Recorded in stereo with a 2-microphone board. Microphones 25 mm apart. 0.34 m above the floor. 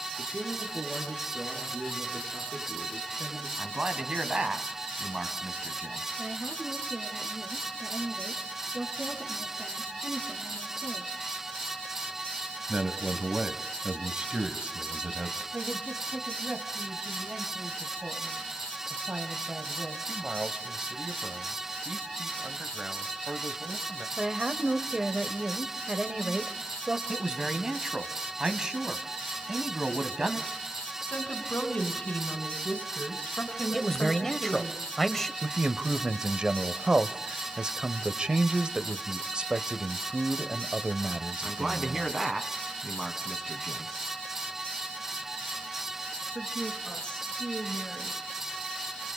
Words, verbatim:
I'm glad to hear that, remarked Mister J. But I have no fear that you, at any rate, will fail to understand anything I may say. Then it went away, as mysteriously as it had. They had just taken refuge in the anchorage of Portland, a fine and bad way. Two miles from the city of Rome, deep, deep underground, further from the Met. But I have no fear that you, at any rate, will... It was very natural, I'm sure. Any girl would have done it. And the brilliant team on his whiskers struck him. It was very natural, I'm sure. With the improvement in general health has come the changes that would be expected in food and other matters. I'm glad to hear that, remarked Mister Jenks. Forgive us, dear Mary.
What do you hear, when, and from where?
0.2 s a man speaking: 50° right (ahead or behind), 5.5 m
3.6 s a man speaking: 40° right (ahead or behind), 3 m
6.2 s a woman speaking: 50° right (ahead or behind), 6 m
12.7 s a man speaking: 40° right (ahead or behind), 1.7 m
15.5 s a man speaking: 55° right (ahead or behind), 2.5 m
20.1 s a man speaking: 45° right (ahead or behind), 1.8 m
24.2 s a woman speaking: 35° right (ahead or behind), 1.6 m
27.1 s a man speaking: 25° right (ahead or behind), 2 m
31.1 s a woman speaking: 65° left (ahead or behind), 2 m
33.7 s a man speaking: 15° left (ahead or behind), 1.5 m
35.4 s a man speaking: 40° right (ahead or behind), 1.0 m
41.4 s a man speaking: 20° right (ahead or behind), 2.5 m
46.4 s a woman speaking: 30° left (ahead or behind), 5 m